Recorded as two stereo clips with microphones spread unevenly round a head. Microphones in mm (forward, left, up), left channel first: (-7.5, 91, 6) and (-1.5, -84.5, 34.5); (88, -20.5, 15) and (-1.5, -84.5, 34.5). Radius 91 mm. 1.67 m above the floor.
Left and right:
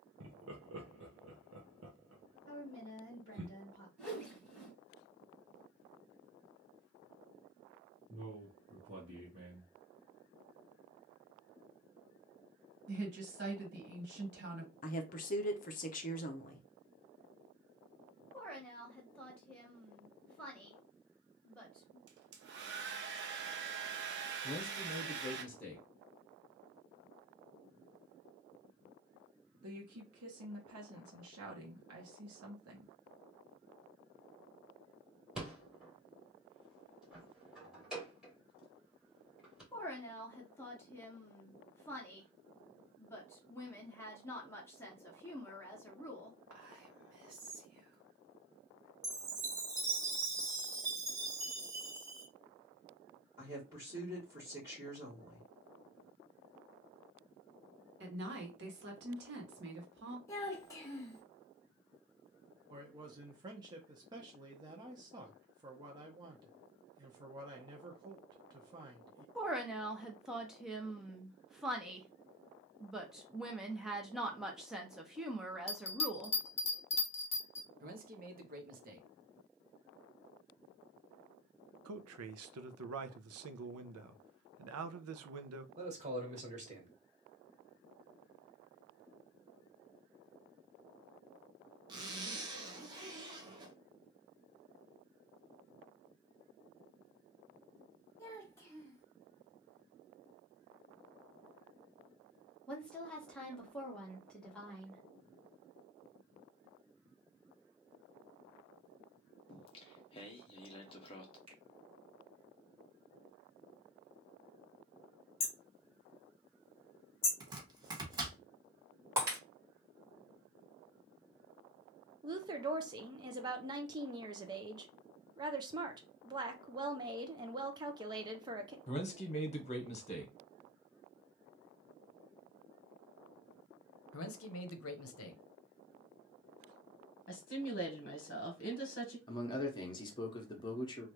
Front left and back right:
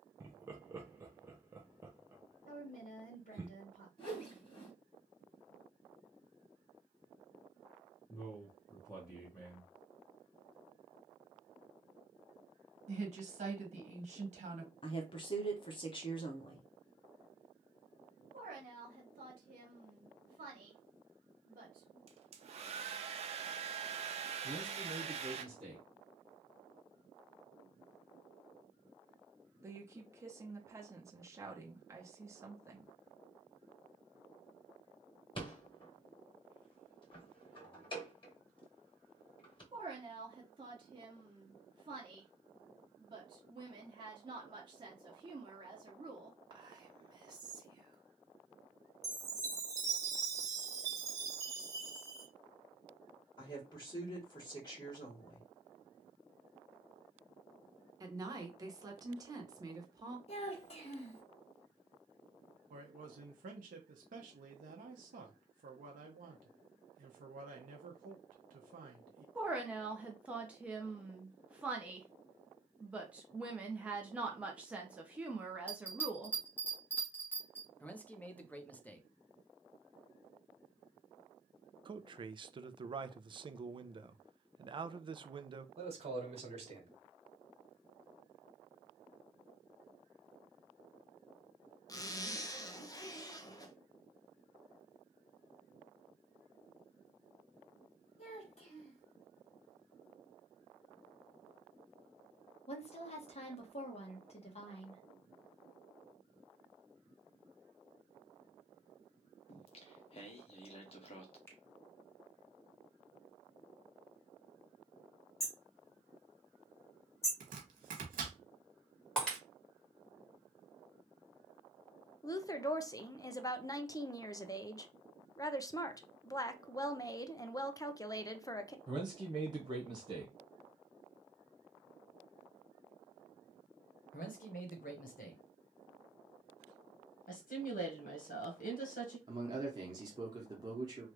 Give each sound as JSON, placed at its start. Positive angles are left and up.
{"t": 0.2, "sound": "laughter", "azimuth_deg": -80, "distance_m": 0.6}
{"t": 2.5, "sound": "a woman speaking", "azimuth_deg": 30, "distance_m": 1.4}
{"t": 4.0, "sound": "a whoosh", "azimuth_deg": -5, "distance_m": 2.0}
{"t": 8.1, "sound": "a man speaking", "azimuth_deg": -30, "distance_m": 1.1}
{"t": 12.9, "sound": "a woman speaking", "azimuth_deg": -125, "distance_m": 1.5}
{"t": 14.8, "sound": "a woman speaking", "azimuth_deg": 70, "distance_m": 0.6}
{"t": 18.3, "sound": "a woman speaking", "azimuth_deg": 170, "distance_m": 1.0}
{"t": 22.1, "sound": "a hair dryer", "azimuth_deg": -115, "distance_m": 0.7}
{"t": 24.4, "sound": "a man speaking", "azimuth_deg": 175, "distance_m": 1.1}
{"t": 29.6, "sound": "a woman speaking", "azimuth_deg": -80, "distance_m": 0.8}
{"t": 35.4, "sound": "a rattle", "azimuth_deg": -10, "distance_m": 2.0}
{"t": 39.7, "sound": "a woman speaking", "azimuth_deg": 175, "distance_m": 0.9}
{"t": 46.5, "sound": "whispering", "azimuth_deg": -95, "distance_m": 0.9}
{"t": 49.0, "sound": "a chime", "azimuth_deg": -130, "distance_m": 0.9}
{"t": 53.4, "sound": "a woman speaking", "azimuth_deg": -20, "distance_m": 1.7}
{"t": 58.0, "sound": "a woman speaking", "azimuth_deg": -95, "distance_m": 1.1}
{"t": 60.3, "sound": "a child speaking", "azimuth_deg": 15, "distance_m": 1.3}
{"t": 62.7, "sound": "a man speaking", "azimuth_deg": -155, "distance_m": 0.6}
{"t": 69.3, "sound": "a woman speaking", "azimuth_deg": -140, "distance_m": 0.6}
{"t": 75.7, "sound": "a bell", "azimuth_deg": 120, "distance_m": 0.7}
{"t": 77.8, "sound": "a man speaking", "azimuth_deg": -40, "distance_m": 0.9}
{"t": 81.8, "sound": "a man speaking", "azimuth_deg": -90, "distance_m": 0.5}
{"t": 85.8, "sound": "a man speaking", "azimuth_deg": -135, "distance_m": 1.2}
{"t": 91.9, "sound": "a zipper", "azimuth_deg": -25, "distance_m": 0.7}
{"t": 98.2, "sound": "a child speaking", "azimuth_deg": 10, "distance_m": 1.7}
{"t": 102.7, "sound": "a woman speaking", "azimuth_deg": 5, "distance_m": 1.1}
{"t": 109.5, "sound": "singing", "azimuth_deg": 30, "distance_m": 0.7}
{"t": 111.5, "sound": "a finger snap", "azimuth_deg": -35, "distance_m": 1.4}
{"t": 115.4, "sound": "hammering", "azimuth_deg": 85, "distance_m": 1.0}
{"t": 117.4, "sound": "chopping", "azimuth_deg": -155, "distance_m": 1.1}
{"t": 119.2, "sound": "breaking glass", "azimuth_deg": -60, "distance_m": 1.5}
{"t": 122.2, "sound": "a woman speaking", "azimuth_deg": -25, "distance_m": 0.6}
{"t": 128.9, "sound": "a man speaking", "azimuth_deg": 150, "distance_m": 1.1}
{"t": 134.1, "sound": "a man speaking", "azimuth_deg": 75, "distance_m": 0.8}
{"t": 137.3, "sound": "a woman speaking", "azimuth_deg": 45, "distance_m": 1.2}
{"t": 139.3, "sound": "a man speaking", "azimuth_deg": 160, "distance_m": 0.8}